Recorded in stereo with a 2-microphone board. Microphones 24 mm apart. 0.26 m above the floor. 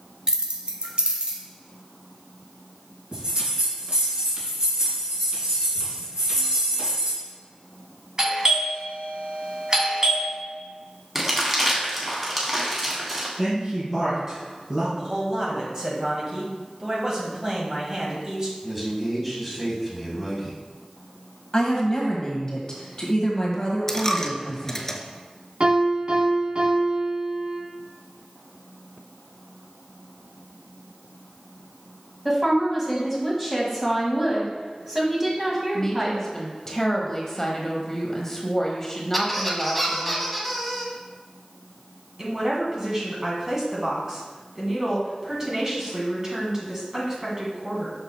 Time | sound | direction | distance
0.3 | keys jangling | 35° right (ahead or behind) | 0.8 m
3.1 | a bell | 55° right (ahead or behind) | 2.5 m
8.2 | a doorbell | 25° right (ahead or behind) | 2.5 m
11.2 | crumpling | 20° right (ahead or behind) | 1.9 m
13.4 | a man speaking | 20° right (ahead or behind) | 2.5 m
15.0 | a man speaking | 30° right (ahead or behind) | 1.7 m
18.6 | a man speaking | 10° right (ahead or behind) | 2 m
21.5 | a woman speaking | 30° left (ahead or behind) | 1.6 m
23.9 | a dropped coin | 10° left (ahead or behind) | 0.6 m
25.6 | a piano | 55° right (ahead or behind) | 1.9 m
32.2 | a woman speaking | 20° right (ahead or behind) | 1.3 m
35.7 | a woman speaking | 20° left (ahead or behind) | 1.2 m
39.1 | a squeak | 5° right (ahead or behind) | 1.2 m
42.2 | a woman speaking | 20° right (ahead or behind) | 2 m